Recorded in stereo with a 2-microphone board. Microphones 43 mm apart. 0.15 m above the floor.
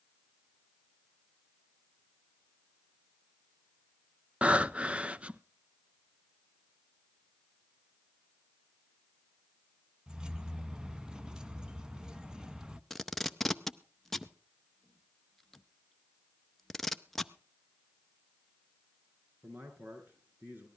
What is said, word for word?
For my part, these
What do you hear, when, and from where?
4.4 s breathing: 25° right (ahead or behind), 0.5 m
10.1 s keys jangling: 20° right (ahead or behind), 0.7 m
12.9 s tape being pulled: 10° left (ahead or behind), 0.7 m
19.4 s a man speaking: 50° right (ahead or behind), 7 m